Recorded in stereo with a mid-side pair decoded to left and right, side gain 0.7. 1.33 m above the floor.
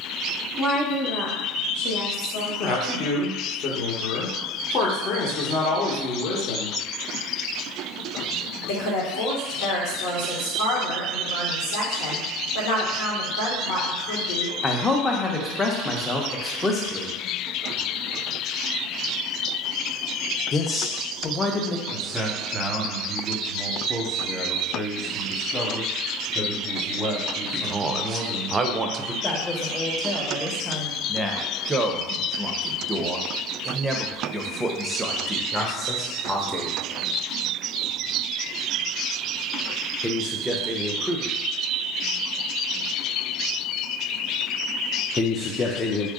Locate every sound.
0.6 s a woman speaking: 20° left, 1.0 m; by 2.5 s 70° left, 1.3 m
2.6 s a man speaking: 50° left, 1.2 m
8.7 s a woman speaking: 70° left, 1.5 m
14.6 s a man speaking: 20° left, 0.8 m
20.5 s a man speaking: 20° left, 0.7 m
21.9 s a man speaking: 5° right, 1.1 m
27.5 s a man speaking: 20° right, 0.5 m
29.2 s a woman speaking: 10° left, 1.2 m
31.1 s a man speaking: 10° right, 0.7 m
35.5 s a man speaking: 15° left, 1.2 m
40.0 s a man speaking: straight ahead, 0.7 m
45.2 s a man speaking: 20° left, 0.5 m